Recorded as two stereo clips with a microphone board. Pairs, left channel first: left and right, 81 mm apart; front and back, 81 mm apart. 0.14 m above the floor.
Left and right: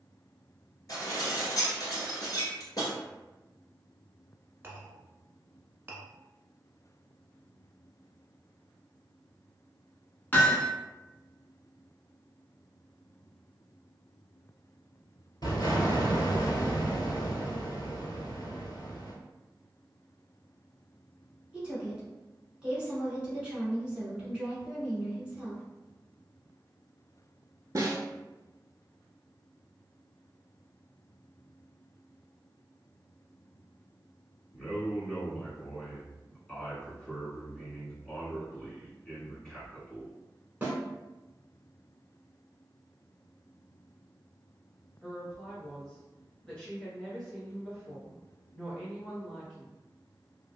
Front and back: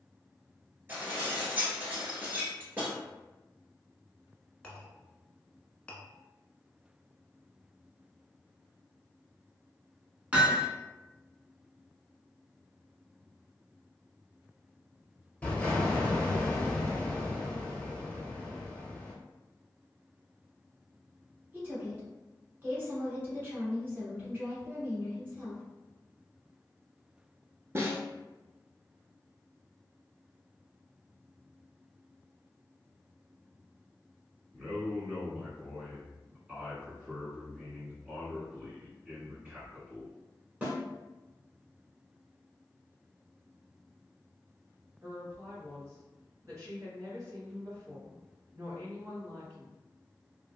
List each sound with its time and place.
0.9 s dishes clattering: 120° left, 1.6 m
4.6 s a clink: 65° right, 0.8 m
10.3 s hammering: 125° left, 0.9 m
15.4 s an explosion: 75° left, 0.9 m
21.5 s a woman speaking: 155° right, 1.5 m
27.8 s a snare drum: 125° right, 0.6 m
34.5 s a man speaking: 145° left, 1.5 m
40.6 s a snare drum: 135° right, 1.1 m
45.0 s a woman speaking: 160° left, 1.9 m